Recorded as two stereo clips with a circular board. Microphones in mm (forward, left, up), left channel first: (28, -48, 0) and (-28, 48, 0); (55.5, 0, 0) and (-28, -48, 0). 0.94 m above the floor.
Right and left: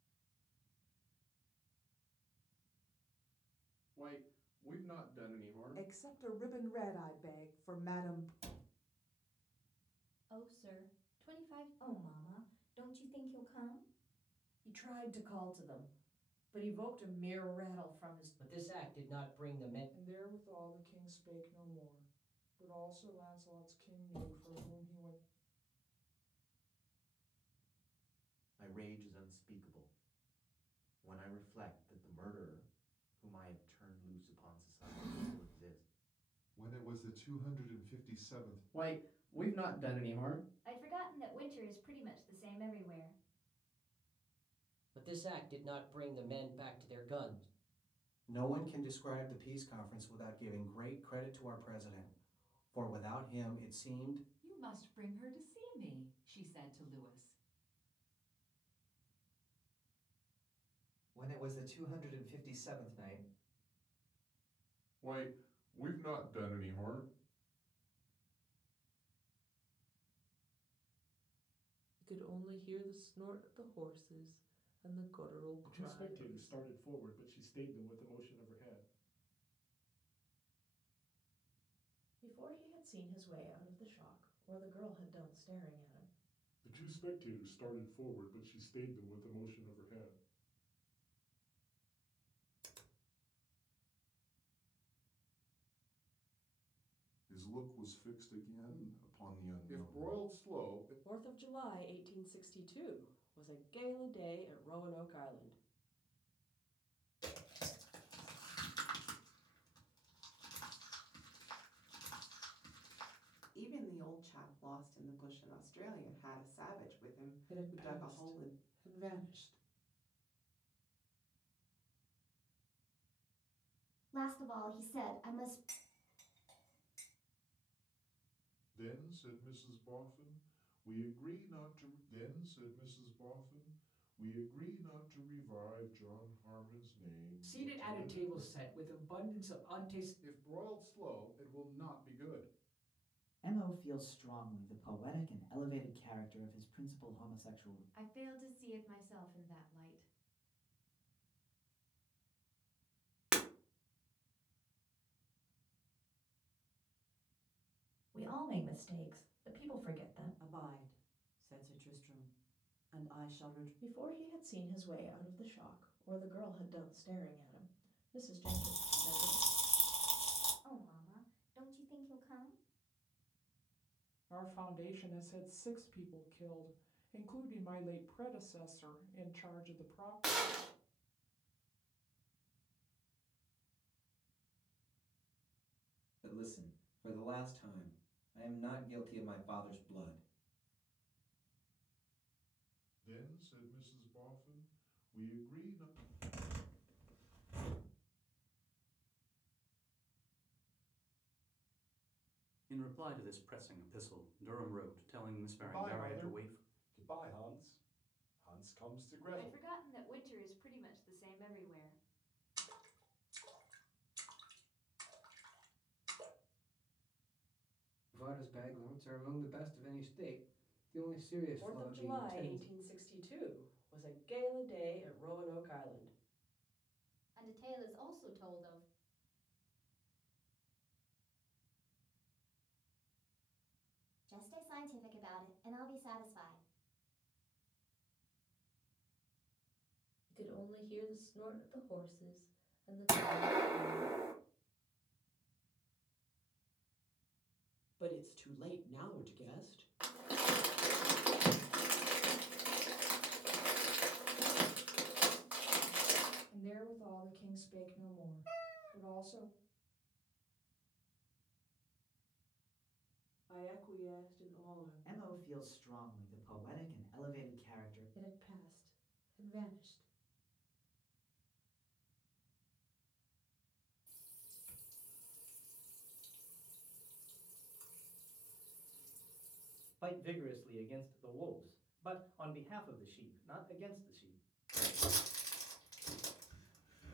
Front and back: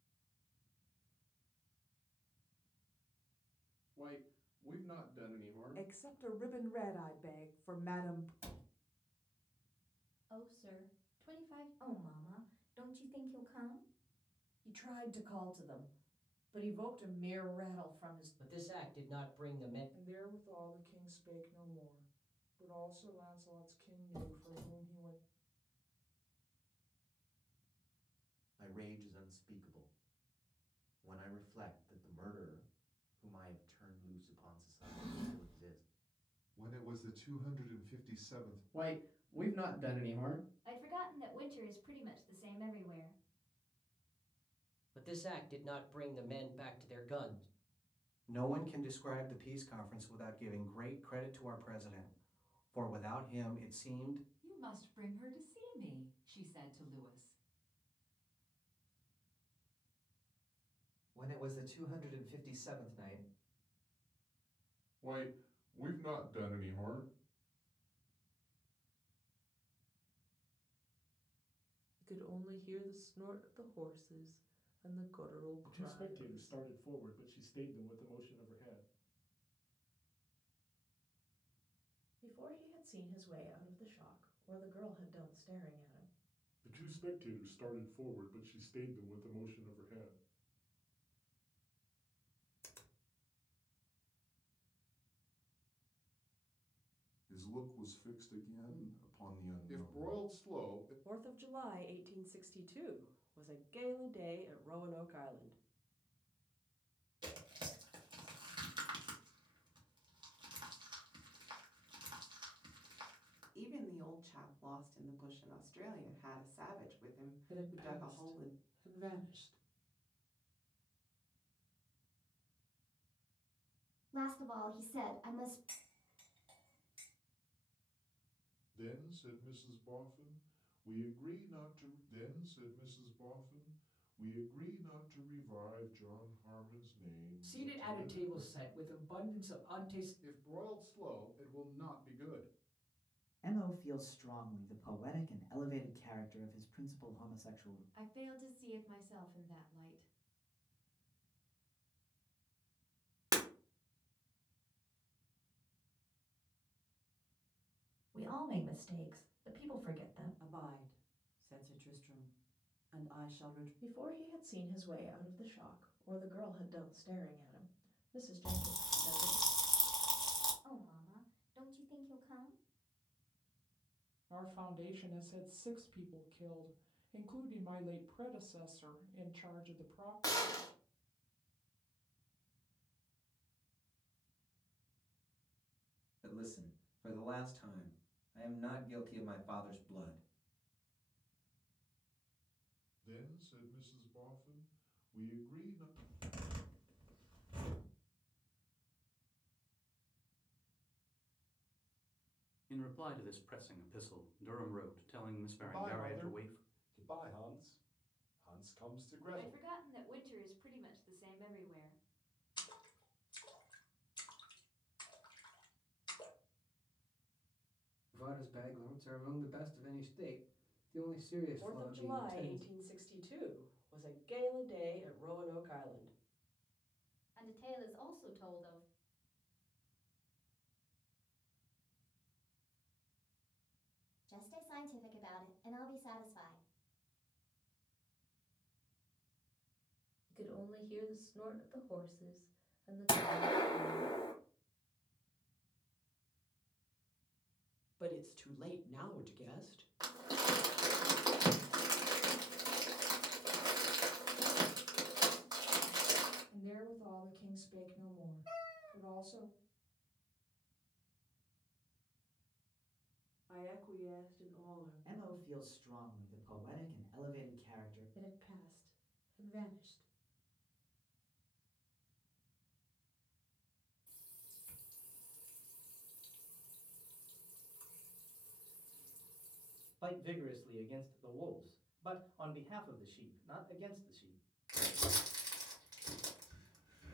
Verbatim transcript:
Why, we've not done any harm. Except a ribbon red, I beg, for Madam... Oh, sir. Twenty-five... Oh, Mama, don't you think he'll come? He tried to call to them, but evoked a mere rattle from his... But this act did not bring them in. And therewithal the king spake no more, but all Sir Launcelot's king knew for whom he went... My rage is unspeakable when I reflect that the murderer whom I have turned loose upon society still exists. When it was the two hundred fifty-seventh... Why, we've not done any harm. I'd forgotten that winter is pretty much the same everywhere. But this act did not bring the men back to their guns. No one can describe the peace conference without giving great credit to our president, for without him it seemed... You must bring her to see me, she said to Louis. When it was the two hundred fifty-seventh night... Why, we've not done any harm. He could only hear the snort of the horses and the guttural cry. The two spectators started forward, but she stayed them with the motion of her head. Before he had seen his way out of the shock, or the girl had done staring at him. The two spectators started forward, but she stayed them with the motion of her head. His look was fixed again upon the unknown. If broiled slow... The fourth of July, eighteen sixty-two, was a gala day at Roanoke Island. Even the old chap lost in the bush in Australia had a savage with him who dug a hole in... and vanished. Last of all, he said, I must... Then, said Missus Boffin, we agree not to... Then, said Missus Boffin, we agree not to revive John Harmon's name. Seated at a table set with abundance of untasted... If broiled slow, it will not be good. M O feels strongly the poetic and elevated character of his principal homosexual... I fail to see it myself in that light. We all make mistakes, but people forget them. Abide, said Sir Tristram, and I shall... Before he had seen his way out of the shock, or the girl had done staring at him, Missus Jenkins said, Oh, Mama, don't you think he'll come? Our foundation has had six people killed, including my late predecessor in charge of the property. But listen, for the last time, I am not guilty of my father's blood. Then, said Missus Boffin, we agree not... In reply to this pressing epistle, Durham wrote, telling Miss Berengaria to wait for... Goodbye, Hans. Hans comes to Gretel. I'd forgotten that winter is pretty much the same everywhere. Varda's baglots are among the best of any state. The only serious flaw being... fourth of July, eighteen sixty-two, was a gala day at Roanoke Island. And a tale is also told of... Just stay scientific about it, and I'll be satisfied. You could only hear the snort of the horses and the... But it's too late now to guest. And therewithal the king spake no more, but also... I acquiesced in all her. M O feels strongly the poetic and elevated character. It had passed and vanished. Fight vigorously against the wolves, but on behalf of the sheep, not against the sheep.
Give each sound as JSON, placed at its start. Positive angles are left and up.
{"t": 4.0, "sound": "a man speaking", "azimuth_deg": -150, "distance_m": 1.2}
{"t": 5.8, "sound": "a woman speaking", "azimuth_deg": -25, "distance_m": 0.5}
{"t": 8.4, "sound": "a cupboard door", "azimuth_deg": 140, "distance_m": 0.8}
{"t": 10.3, "sound": "a woman speaking", "azimuth_deg": 165, "distance_m": 1.1}
{"t": 11.8, "sound": "a woman speaking", "azimuth_deg": -80, "distance_m": 1.0}
{"t": 14.7, "sound": "a woman speaking", "azimuth_deg": -165, "distance_m": 1.1}
{"t": 18.4, "sound": "a man speaking", "azimuth_deg": -135, "distance_m": 1.6}
{"t": 19.9, "sound": "a woman speaking", "azimuth_deg": 160, "distance_m": 1.0}
{"t": 24.1, "sound": "a squeak", "azimuth_deg": -95, "distance_m": 0.8}
{"t": 28.6, "sound": "a man speaking", "azimuth_deg": -170, "distance_m": 1.1}
{"t": 34.8, "sound": "a drawer", "azimuth_deg": -130, "distance_m": 1.2}
{"t": 36.6, "sound": "a man speaking", "azimuth_deg": -135, "distance_m": 1.7}
{"t": 38.7, "sound": "a man speaking", "azimuth_deg": -115, "distance_m": 0.7}
{"t": 40.6, "sound": "a woman speaking", "azimuth_deg": -160, "distance_m": 1.2}
{"t": 45.0, "sound": "a man speaking", "azimuth_deg": 110, "distance_m": 0.6}
{"t": 48.3, "sound": "a man speaking", "azimuth_deg": -45, "distance_m": 0.8}
{"t": 54.4, "sound": "a woman speaking", "azimuth_deg": 170, "distance_m": 1.5}
{"t": 61.1, "sound": "a man speaking", "azimuth_deg": 175, "distance_m": 1.2}
{"t": 65.0, "sound": "a man speaking", "azimuth_deg": -175, "distance_m": 1.5}
{"t": 72.0, "sound": "a woman speaking", "azimuth_deg": 155, "distance_m": 0.5}
{"t": 75.6, "sound": "a man speaking", "azimuth_deg": -10, "distance_m": 0.7}
{"t": 82.2, "sound": "a woman speaking", "azimuth_deg": 145, "distance_m": 0.8}
{"t": 86.6, "sound": "a man speaking", "azimuth_deg": -90, "distance_m": 0.9}
{"t": 92.6, "sound": "a finger snap", "azimuth_deg": 90, "distance_m": 0.5}
{"t": 97.3, "sound": "a man speaking", "azimuth_deg": -15, "distance_m": 0.8}
{"t": 99.7, "sound": "a man speaking", "azimuth_deg": 120, "distance_m": 0.6}
{"t": 101.0, "sound": "a woman speaking", "azimuth_deg": -90, "distance_m": 0.6}
{"t": 107.2, "sound": "tearing paper", "azimuth_deg": -110, "distance_m": 0.8}
{"t": 113.5, "sound": "a woman speaking", "azimuth_deg": -105, "distance_m": 1.0}
{"t": 117.5, "sound": "a woman speaking", "azimuth_deg": 170, "distance_m": 1.5}
{"t": 124.1, "sound": "a woman speaking", "azimuth_deg": -120, "distance_m": 1.6}
{"t": 125.7, "sound": "cutlery clinking", "azimuth_deg": -120, "distance_m": 0.9}
{"t": 128.7, "sound": "a man speaking", "azimuth_deg": -125, "distance_m": 1.5}
{"t": 132.1, "sound": "a man speaking", "azimuth_deg": 170, "distance_m": 1.6}
{"t": 137.4, "sound": "a man speaking", "azimuth_deg": -145, "distance_m": 1.7}
{"t": 140.2, "sound": "a man speaking", "azimuth_deg": 160, "distance_m": 0.9}
{"t": 143.4, "sound": "a man speaking", "azimuth_deg": -25, "distance_m": 0.7}
{"t": 147.9, "sound": "a woman speaking", "azimuth_deg": -165, "distance_m": 1.0}
{"t": 153.3, "sound": "breaking glass", "azimuth_deg": -160, "distance_m": 0.7}
{"t": 158.1, "sound": "a woman speaking", "azimuth_deg": -170, "distance_m": 1.3}
{"t": 160.4, "sound": "a woman speaking", "azimuth_deg": 160, "distance_m": 0.8}
{"t": 163.8, "sound": "a woman speaking", "azimuth_deg": 160, "distance_m": 1.1}
{"t": 168.4, "sound": "a pop", "azimuth_deg": -55, "distance_m": 0.7}
{"t": 170.6, "sound": "a woman speaking", "azimuth_deg": 180, "distance_m": 1.1}
{"t": 174.3, "sound": "a woman speaking", "azimuth_deg": -125, "distance_m": 0.8}
{"t": 180.2, "sound": "a gunshot", "azimuth_deg": 35, "distance_m": 0.5}
{"t": 186.2, "sound": "a man speaking", "azimuth_deg": -45, "distance_m": 0.9}
{"t": 193.0, "sound": "a man speaking", "azimuth_deg": -165, "distance_m": 1.4}
{"t": 196.0, "sound": "a zipper", "azimuth_deg": -175, "distance_m": 1.3}
{"t": 202.7, "sound": "a man speaking", "azimuth_deg": 90, "distance_m": 0.6}
{"t": 205.6, "sound": "a man speaking", "azimuth_deg": -130, "distance_m": 1.3}
{"t": 209.3, "sound": "a woman speaking", "azimuth_deg": -115, "distance_m": 1.0}
{"t": 212.6, "sound": "a splash", "azimuth_deg": 65, "distance_m": 0.6}
{"t": 218.1, "sound": "a man speaking", "azimuth_deg": -140, "distance_m": 1.3}
{"t": 221.6, "sound": "a woman speaking", "azimuth_deg": -135, "distance_m": 1.5}
{"t": 227.4, "sound": "a woman speaking", "azimuth_deg": 85, "distance_m": 0.8}
{"t": 234.3, "sound": "a woman speaking", "azimuth_deg": 65, "distance_m": 0.8}
{"t": 240.3, "sound": "a woman speaking", "azimuth_deg": -70, "distance_m": 1.2}
{"t": 243.1, "sound": "a gunshot", "azimuth_deg": 60, "distance_m": 0.7}
{"t": 248.0, "sound": "a woman speaking", "azimuth_deg": -55, "distance_m": 0.8}
{"t": 250.0, "sound": "crumpling", "azimuth_deg": -170, "distance_m": 0.9}
{"t": 256.5, "sound": "a woman speaking", "azimuth_deg": -145, "distance_m": 1.4}
{"t": 258.4, "sound": "a cat meowing", "azimuth_deg": -135, "distance_m": 1.6}
{"t": 263.5, "sound": "a woman speaking", "azimuth_deg": -85, "distance_m": 0.9}
{"t": 265.1, "sound": "a man speaking", "azimuth_deg": -120, "distance_m": 1.0}
{"t": 268.1, "sound": "a woman speaking", "azimuth_deg": 155, "distance_m": 0.8}
{"t": 274.1, "sound": "a running tap", "azimuth_deg": 175, "distance_m": 1.1}
{"t": 280.0, "sound": "a man speaking", "azimuth_deg": -170, "distance_m": 0.9}
{"t": 284.7, "sound": "crumpling", "azimuth_deg": -110, "distance_m": 1.0}